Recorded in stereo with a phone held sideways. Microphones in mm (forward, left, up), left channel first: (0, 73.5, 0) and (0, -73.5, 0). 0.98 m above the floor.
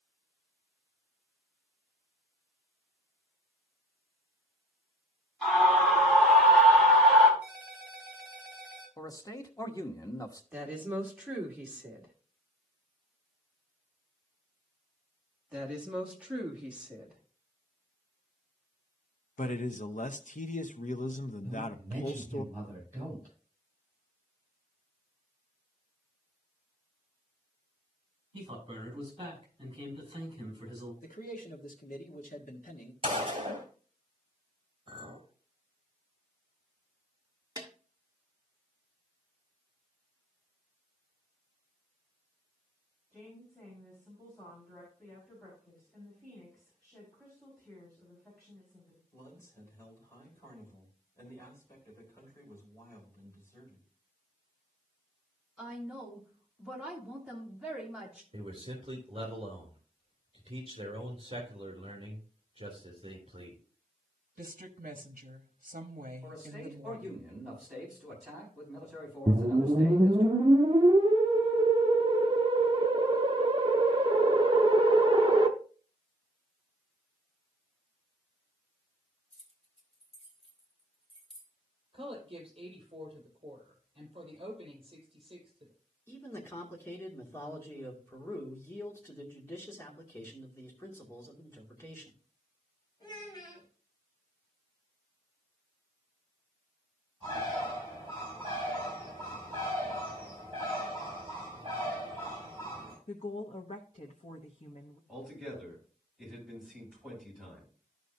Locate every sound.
5.4 s a scream: 5° left (ahead or behind), 6.5 m; by 7.3 s centre (ahead or behind), 5.5 m
7.4 s a ringtone: 10° right (ahead or behind), 4 m
9.0 s a man speaking: 25° left (ahead or behind), 1.0 m
10.5 s a woman speaking: 10° right (ahead or behind), 2.5 m
15.5 s a woman speaking: 10° right (ahead or behind), 2 m
19.4 s a man speaking: 60° left (ahead or behind), 0.7 m
21.4 s a man speaking: 20° right (ahead or behind), 7 m
28.3 s a man speaking: 30° right (ahead or behind), 6 m
31.0 s a man speaking: 75° left (ahead or behind), 1.4 m
33.0 s a gunshot: 35° right (ahead or behind), 2.5 m
34.9 s a clink: 35° right (ahead or behind), 3.5 m
37.6 s a snare drum: 30° right (ahead or behind), 1.5 m
43.1 s a woman speaking: centre (ahead or behind), 5 m
49.1 s a man speaking: 20° left (ahead or behind), 4.5 m
55.6 s a woman speaking: 10° right (ahead or behind), 2.5 m
58.3 s a man speaking: 40° right (ahead or behind), 3.5 m
64.4 s a woman speaking: 65° right (ahead or behind), 1.1 m
66.2 s a man speaking: 5° right (ahead or behind), 6 m
69.3 s a whoosh: 35° right (ahead or behind), 0.9 m
79.3 s keys jangling: 40° left (ahead or behind), 1.7 m
81.9 s a woman speaking: 40° right (ahead or behind), 4.5 m
86.1 s a man speaking: 15° left (ahead or behind), 2.5 m
93.0 s a child speaking: 30° left (ahead or behind), 4 m
97.2 s a bird: 35° right (ahead or behind), 7 m
103.1 s a woman speaking: 55° left (ahead or behind), 0.9 m
105.1 s a man speaking: 5° right (ahead or behind), 6.5 m